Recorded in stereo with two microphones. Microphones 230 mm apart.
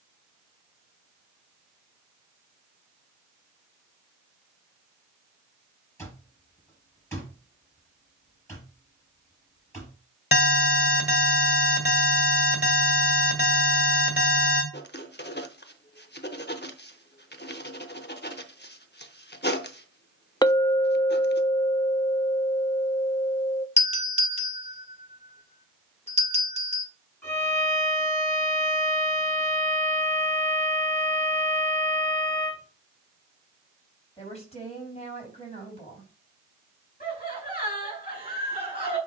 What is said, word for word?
They were staying now at Grenoble.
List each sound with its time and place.
6.0 s an alarm clock: 10° left (ahead or behind), 5.5 m
10.3 s an alarm: 45° left (ahead or behind), 1.6 m
14.7 s writing: 45° left (ahead or behind), 0.7 m
20.4 s a clink: 20° left (ahead or behind), 0.5 m
23.8 s a doorbell: 30° left (ahead or behind), 1.7 m
27.2 s a violin: 10° left (ahead or behind), 5.5 m
34.2 s a woman speaking: 25° left (ahead or behind), 3.5 m
37.0 s laughter: 35° left (ahead or behind), 4.5 m